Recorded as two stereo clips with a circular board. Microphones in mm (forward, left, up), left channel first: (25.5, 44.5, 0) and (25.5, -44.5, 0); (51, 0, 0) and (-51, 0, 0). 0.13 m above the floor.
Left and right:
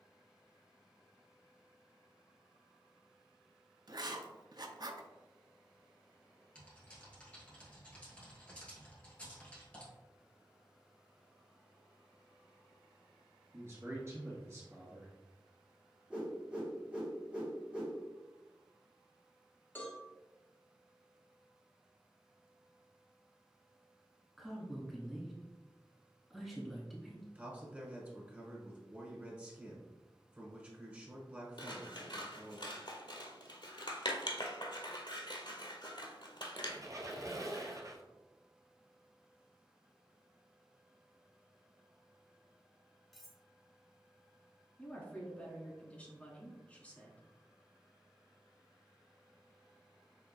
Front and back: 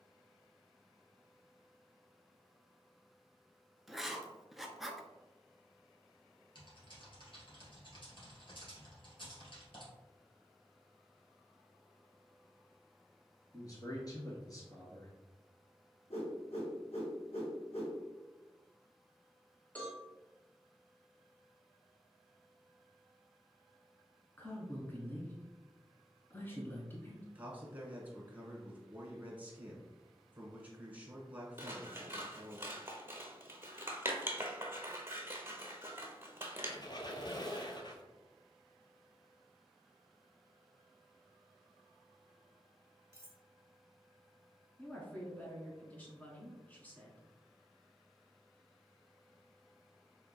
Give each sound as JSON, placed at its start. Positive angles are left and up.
{"t": 3.9, "sound": "writing", "azimuth_deg": -90, "distance_m": 0.5}
{"t": 6.5, "sound": "typing on a keyboard", "azimuth_deg": 15, "distance_m": 1.8}
{"t": 13.5, "sound": "a man speaking", "azimuth_deg": -40, "distance_m": 1.9}
{"t": 16.1, "sound": "a whoosh", "azimuth_deg": -15, "distance_m": 1.6}
{"t": 19.8, "sound": "a cowbell", "azimuth_deg": 55, "distance_m": 1.4}
{"t": 24.4, "sound": "a man speaking", "azimuth_deg": -5, "distance_m": 1.1}
{"t": 27.4, "sound": "a man speaking", "azimuth_deg": -130, "distance_m": 1.2}
{"t": 31.6, "sound": "scissors", "azimuth_deg": 115, "distance_m": 0.7}
{"t": 36.6, "sound": "a squeak", "azimuth_deg": -40, "distance_m": 0.7}
{"t": 43.1, "sound": "cutlery clinking", "azimuth_deg": 180, "distance_m": 0.8}
{"t": 44.8, "sound": "a woman speaking", "azimuth_deg": 45, "distance_m": 1.0}